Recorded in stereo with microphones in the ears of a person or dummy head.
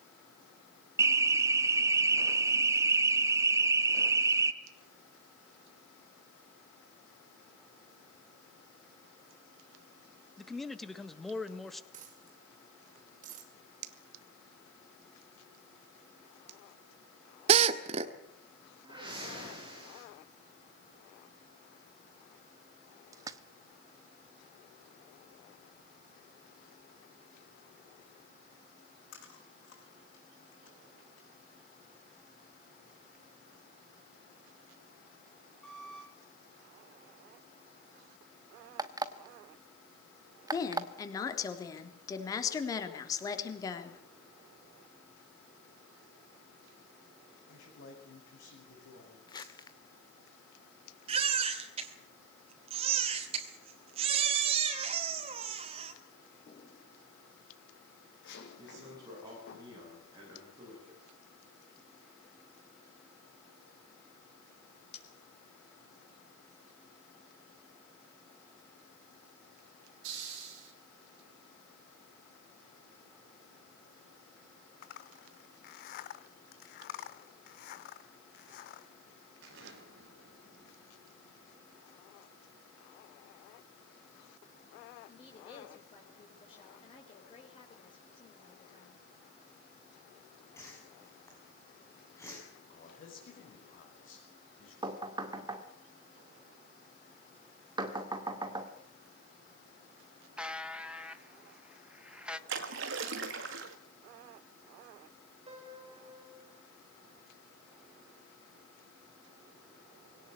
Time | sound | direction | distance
1.0 | an alarm | 15° right (ahead or behind) | 0.7 m
10.4 | a man speaking | centre (ahead or behind) | 1.6 m
11.9 | a dropped coin | 35° right (ahead or behind) | 2 m
13.8 | a finger snap | 70° right (ahead or behind) | 1.6 m
17.5 | a drill | 40° right (ahead or behind) | 1.1 m
18.8 | a whoosh | 20° right (ahead or behind) | 5 m
23.1 | a splash | 25° right (ahead or behind) | 0.8 m
29.1 | chewing | 85° left | 8.5 m
35.6 | a squeak | 5° left (ahead or behind) | 5.5 m
38.8 | an alarm clock | 20° right (ahead or behind) | 1.0 m
40.5 | a woman speaking | 15° left (ahead or behind) | 3.5 m
47.5 | a man speaking | 75° left (ahead or behind) | 10 m
49.3 | crumpling | 30° left (ahead or behind) | 1.5 m
51.1 | a baby crying | 40° right (ahead or behind) | 3 m
56.5 | footsteps | 40° left (ahead or behind) | 2.5 m
58.6 | a man speaking | 15° right (ahead or behind) | 8 m
64.9 | a snare drum | 35° left (ahead or behind) | 4.5 m
70.0 | a hiss | 80° right | 4 m
74.8 | a zipper | 60° left (ahead or behind) | 1.4 m
79.4 | an explosion | 65° right (ahead or behind) | 3.5 m
85.1 | a woman speaking | 30° left (ahead or behind) | 4 m
90.6 | a whoosh | 20° left (ahead or behind) | 6.5 m
92.7 | a man speaking | 50° left (ahead or behind) | 5.5 m
94.8 | knocking | 20° right (ahead or behind) | 2 m
100.4 | a buzzer | 10° right (ahead or behind) | 0.8 m
102.5 | a splash | 60° right (ahead or behind) | 1.8 m
105.5 | a piano | 30° right (ahead or behind) | 4 m